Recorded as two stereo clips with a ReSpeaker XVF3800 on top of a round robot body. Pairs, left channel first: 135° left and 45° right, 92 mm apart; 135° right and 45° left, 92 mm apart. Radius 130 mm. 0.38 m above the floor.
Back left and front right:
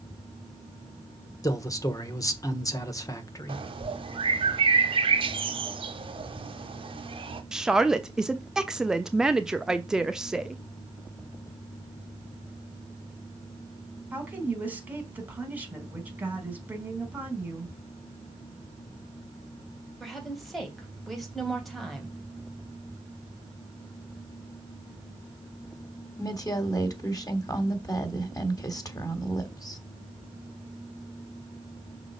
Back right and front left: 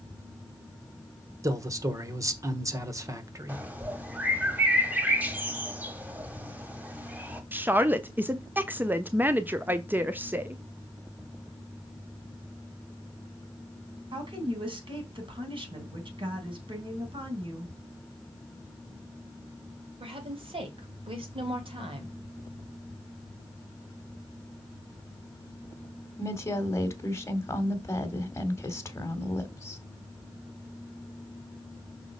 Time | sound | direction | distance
1.4 | a man speaking | 95° left | 1.6 m
3.5 | a bird | 25° right | 1.4 m
7.5 | a woman speaking | 30° left | 0.9 m
14.1 | a woman speaking | 25° left | 3 m
20.0 | a woman speaking | 45° left | 3 m
26.2 | a woman speaking | 170° left | 1.8 m